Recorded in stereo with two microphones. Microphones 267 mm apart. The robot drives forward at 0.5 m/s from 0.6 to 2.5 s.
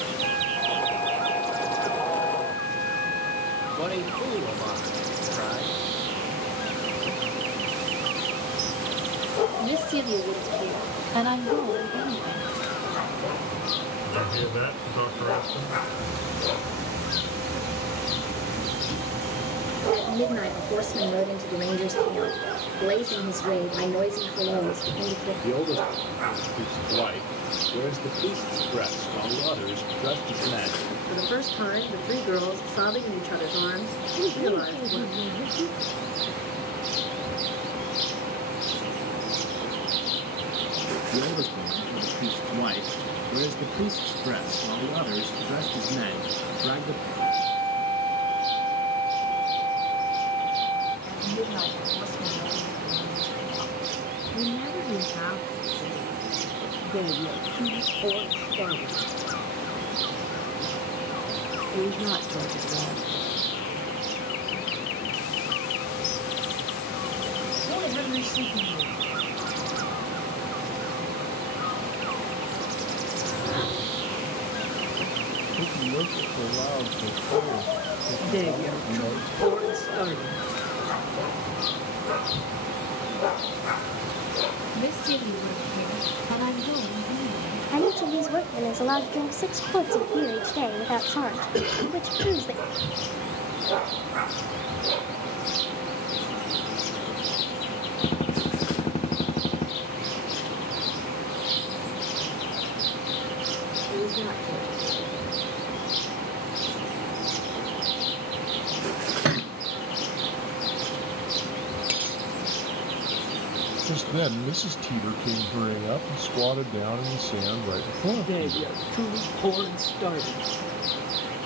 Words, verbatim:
What a fool am I, he cried. Miss Celia wouldn't care, and I know it anyway. Did you hear that, Doctor Aston? At midnight, a horseman rode into the Rangers' camp. Blazing his raid by noisy hellos to indicate the oldest is the priest's wife, whereas the priest's breast, while the others, dressed as men. For the first time, the three girls, sobbing in each other's arms, realized what... The oldest woman, or the priest's wife, whereas the priest's breast, while the others, dressed as men, dragged the... Midnight, whenever you have there will peace or trouble. It is not trouble there. Boy Henry seeking you. If you make it so loud, so clear, there will peace or trouble. Miss Celia wouldn't care, and I'm going anyway. And each of these workmen is allowed to drink six quarts of beer each day without charge, which proves that... It is not true. Just then, Missus Teeter came hurrying up and squatted down in the sand right in front of Peter. There you two horns started.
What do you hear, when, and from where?
0.2 s a flute: 35° left (ahead or behind), 5 m; by 3.7 s 30° left (ahead or behind), 5.5 m
3.8 s a man speaking: centre (ahead or behind), 2.5 m
9.6 s a woman speaking: 20° right (ahead or behind), 1.6 m
14.1 s a man speaking: 60° left (ahead or behind), 2.5 m
16.0 s ticking: 10° left (ahead or behind), 3 m
19.9 s a woman speaking: 5° left (ahead or behind), 9.5 m
25.4 s a man speaking: 30° left (ahead or behind), 2 m
31.1 s a woman speaking: 50° left (ahead or behind), 2.0 m
34.2 s a man speaking: 20° right (ahead or behind), 0.9 m
41.1 s a man speaking: 50° right (ahead or behind), 1.0 m
47.2 s a flute: 20° right (ahead or behind), 0.5 m
51.1 s a woman speaking: 5° left (ahead or behind), 8 m
54.3 s a woman speaking: 15° left (ahead or behind), 0.8 m
56.8 s a man speaking: 10° right (ahead or behind), 1.4 m
61.7 s a woman speaking: 5° right (ahead or behind), 1.3 m
67.6 s a woman speaking: 15° left (ahead or behind), 4.5 m
73.2 s a whoosh: 15° left (ahead or behind), 8.5 m
75.6 s a man speaking: 30° left (ahead or behind), 0.9 m
78.2 s a man speaking: centre (ahead or behind), 2.5 m
84.8 s a woman speaking: 70° left (ahead or behind), 1.5 m
87.7 s a woman speaking: 10° left (ahead or behind), 1.2 m
91.5 s a cough: 30° right (ahead or behind), 1.9 m
98.0 s a gunshot: 25° left (ahead or behind), 0.5 m
103.9 s a woman speaking: 10° right (ahead or behind), 3 m
109.2 s a thud: 55° right (ahead or behind), 0.5 m
111.9 s a dropped coin: 5° right (ahead or behind), 0.7 m
113.9 s a man speaking: 25° right (ahead or behind), 0.6 m
118.2 s a man speaking: 20° left (ahead or behind), 1.4 m